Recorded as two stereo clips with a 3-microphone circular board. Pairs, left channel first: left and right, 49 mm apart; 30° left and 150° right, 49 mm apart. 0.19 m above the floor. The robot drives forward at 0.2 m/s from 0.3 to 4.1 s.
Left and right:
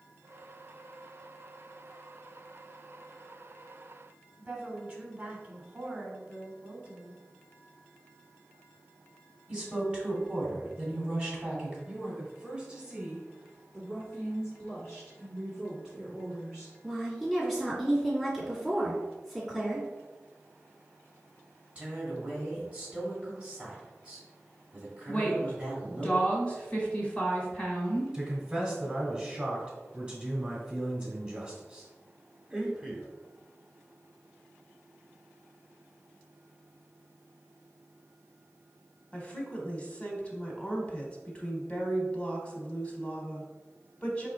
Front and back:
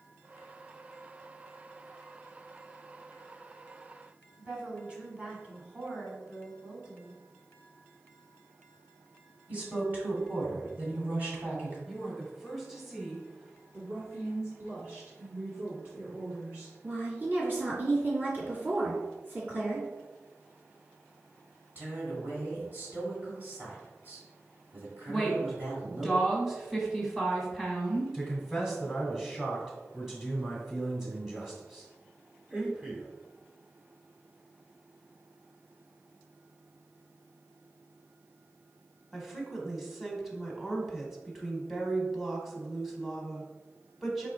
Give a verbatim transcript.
Beverly drew back in horror and bewilderment. He spoke to a porter, then he rushed back in. You are the first to see. The ruffians blushed and revoked their orders. Why, he never saw anything like it before, said Claire. Turned away in stoical silence. With a Wait, of that look. Dogs, fifty-five pounds? To confess that I was shocked were to do my feelings an injustice. Eight P M I frequently sank to my armpits between buried blocks of loose lava, but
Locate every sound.
4.4 s a woman speaking: 95° right, 1.3 m
9.5 s a woman speaking: 140° right, 1.8 m
11.9 s a woman speaking: 70° right, 1.3 m
13.7 s a woman speaking: 170° right, 1.5 m
16.8 s a woman speaking: straight behind, 2.0 m
21.8 s a woman speaking: 145° right, 1.8 m
25.1 s a woman speaking: 125° left, 1.4 m
28.1 s a man speaking: 75° right, 1.5 m
32.5 s a man speaking: 120° right, 1.0 m
39.1 s a woman speaking: 125° left, 1.1 m